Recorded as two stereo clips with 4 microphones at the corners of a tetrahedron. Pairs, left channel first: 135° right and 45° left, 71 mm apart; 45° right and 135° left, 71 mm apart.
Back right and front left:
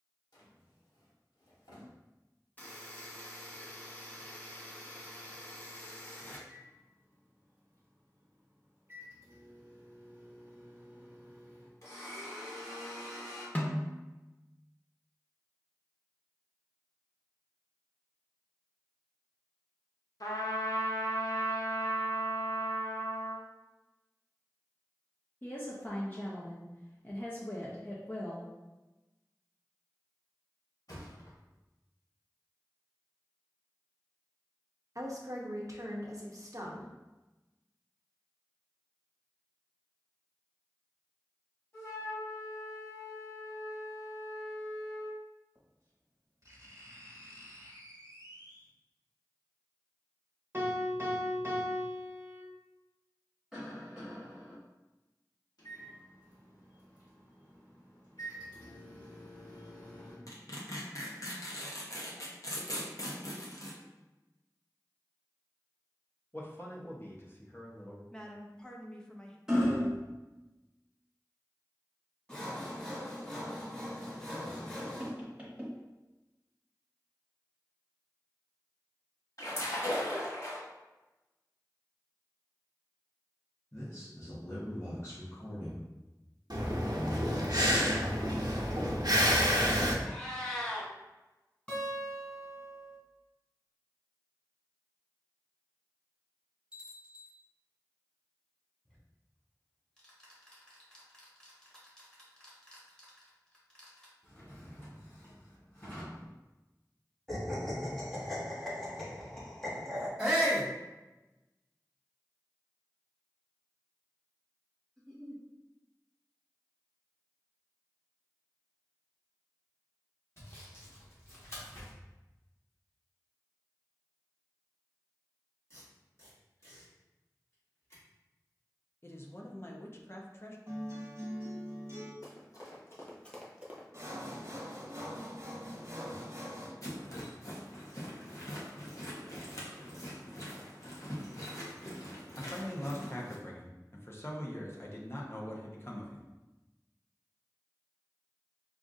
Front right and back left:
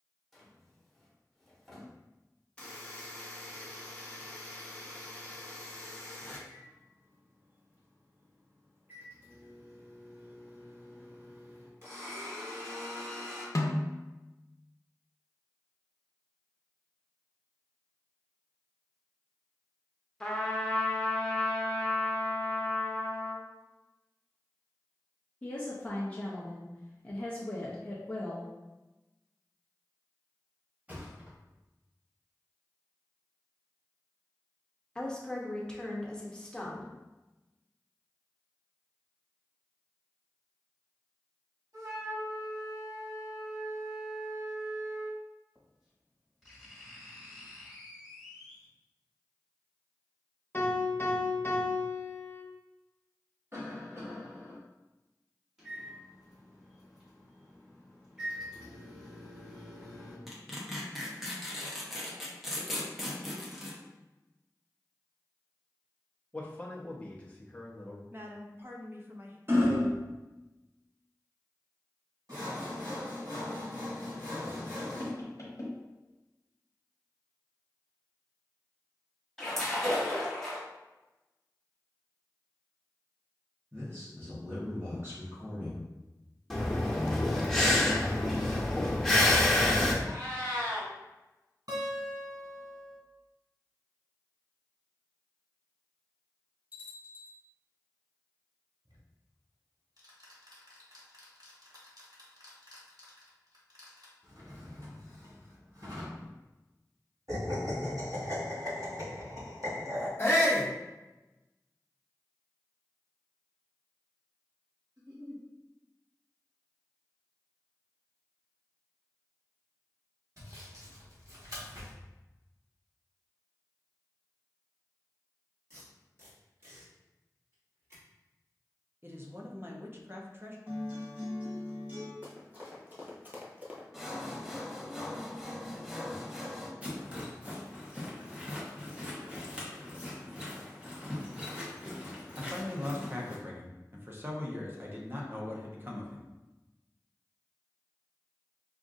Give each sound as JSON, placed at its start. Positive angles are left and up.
{"t": 0.3, "sound": "a drawer", "azimuth_deg": -130, "distance_m": 1.0}
{"t": 2.6, "sound": "a buzzer", "azimuth_deg": -95, "distance_m": 0.8}
{"t": 6.5, "sound": "a microwave", "azimuth_deg": 95, "distance_m": 1.0}
{"t": 11.8, "sound": "a blender", "azimuth_deg": -175, "distance_m": 1.8}
{"t": 13.6, "sound": "a snare drum", "azimuth_deg": -70, "distance_m": 0.6}
{"t": 20.2, "sound": "a trumpet", "azimuth_deg": -125, "distance_m": 0.6}
{"t": 25.4, "sound": "a woman speaking", "azimuth_deg": -100, "distance_m": 0.6}
{"t": 30.9, "sound": "a thud", "azimuth_deg": -160, "distance_m": 1.2}
{"t": 35.0, "sound": "a woman speaking", "azimuth_deg": 30, "distance_m": 0.7}
{"t": 41.7, "sound": "a flute", "azimuth_deg": 175, "distance_m": 1.9}
{"t": 45.5, "sound": "writing", "azimuth_deg": 50, "distance_m": 1.3}
{"t": 50.5, "sound": "a piano", "azimuth_deg": 0, "distance_m": 0.9}
{"t": 53.5, "sound": "a cough", "azimuth_deg": 135, "distance_m": 1.1}
{"t": 55.6, "sound": "a microwave", "azimuth_deg": -145, "distance_m": 1.4}
{"t": 60.3, "sound": "tearing paper", "azimuth_deg": -135, "distance_m": 0.8}
{"t": 66.3, "sound": "a man speaking", "azimuth_deg": -100, "distance_m": 0.8}
{"t": 68.1, "sound": "a woman speaking", "azimuth_deg": 155, "distance_m": 0.5}
{"t": 69.5, "sound": "hammering", "azimuth_deg": 120, "distance_m": 0.8}
{"t": 72.3, "sound": "sawing", "azimuth_deg": 150, "distance_m": 1.7}
{"t": 74.8, "sound": "knocking", "azimuth_deg": -20, "distance_m": 1.0}
{"t": 79.4, "sound": "a splash", "azimuth_deg": -130, "distance_m": 1.7}
{"t": 83.7, "sound": "a man speaking", "azimuth_deg": -175, "distance_m": 1.1}
{"t": 86.5, "sound": "breathing", "azimuth_deg": 40, "distance_m": 0.7}
{"t": 90.0, "sound": "a cat meowing", "azimuth_deg": 150, "distance_m": 1.8}
{"t": 91.7, "sound": "a guitar", "azimuth_deg": 150, "distance_m": 1.8}
{"t": 96.7, "sound": "a bell", "azimuth_deg": 105, "distance_m": 0.9}
{"t": 98.8, "sound": "ticking", "azimuth_deg": 145, "distance_m": 1.1}
{"t": 104.2, "sound": "a drawer", "azimuth_deg": 165, "distance_m": 1.6}
{"t": 107.3, "sound": "laughter", "azimuth_deg": 145, "distance_m": 1.6}
{"t": 110.2, "sound": "a shout", "azimuth_deg": -25, "distance_m": 0.7}
{"t": 115.0, "sound": "a giggle", "azimuth_deg": 150, "distance_m": 1.6}
{"t": 120.4, "sound": "sawing", "azimuth_deg": 175, "distance_m": 1.3}
{"t": 125.7, "sound": "tape being pulled", "azimuth_deg": -175, "distance_m": 2.0}
{"t": 129.0, "sound": "a woman speaking", "azimuth_deg": 180, "distance_m": 0.5}
{"t": 130.7, "sound": "a guitar", "azimuth_deg": 80, "distance_m": 1.2}
{"t": 132.2, "sound": "running footsteps", "azimuth_deg": -160, "distance_m": 2.0}
{"t": 133.9, "sound": "sawing", "azimuth_deg": 55, "distance_m": 0.7}
{"t": 136.8, "sound": "a rattle", "azimuth_deg": -155, "distance_m": 0.9}
{"t": 142.4, "sound": "a man speaking", "azimuth_deg": 180, "distance_m": 0.7}